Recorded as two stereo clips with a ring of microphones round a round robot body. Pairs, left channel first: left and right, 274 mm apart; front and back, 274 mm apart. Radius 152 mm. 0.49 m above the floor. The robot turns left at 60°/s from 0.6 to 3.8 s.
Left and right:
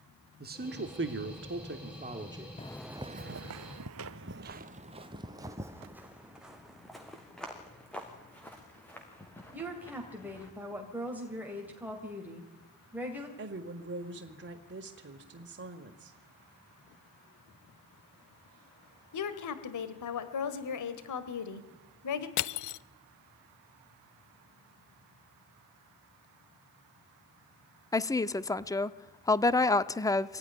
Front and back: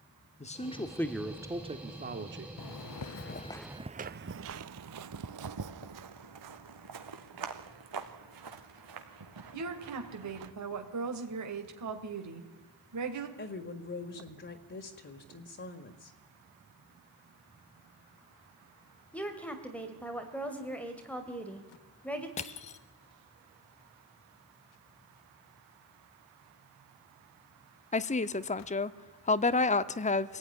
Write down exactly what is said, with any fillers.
The central figure of Toltec mythology You are captivated by what girls of your age call beauty. Regular Everyone rose and drank this toast in silence. You are captivated by what girls of your age call beauty. Regular I see, said Sancho. I'll bet I ought to have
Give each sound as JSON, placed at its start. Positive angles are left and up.
{"t": 0.4, "sound": "a man speaking", "azimuth_deg": -55, "distance_m": 1.6}
{"t": 2.6, "sound": "footsteps", "azimuth_deg": 25, "distance_m": 1.0}
{"t": 9.5, "sound": "a woman speaking", "azimuth_deg": -175, "distance_m": 2.5}
{"t": 13.4, "sound": "a woman speaking", "azimuth_deg": -45, "distance_m": 1.7}
{"t": 19.1, "sound": "a woman speaking", "azimuth_deg": 85, "distance_m": 1.9}
{"t": 22.4, "sound": "crushing", "azimuth_deg": 70, "distance_m": 0.7}
{"t": 27.9, "sound": "a woman speaking", "azimuth_deg": 25, "distance_m": 0.8}